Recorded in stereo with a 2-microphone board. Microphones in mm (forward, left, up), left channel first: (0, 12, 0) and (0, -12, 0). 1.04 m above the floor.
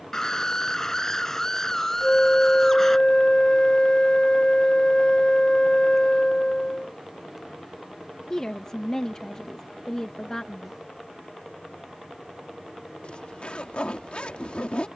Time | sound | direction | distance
0.1 | a scream | 20° left (ahead or behind) | ?
2.0 | a flute | 35° left (ahead or behind) | ?
8.3 | a woman speaking | 25° left (ahead or behind) | ?
13.0 | a zipper | 50° left (ahead or behind) | ?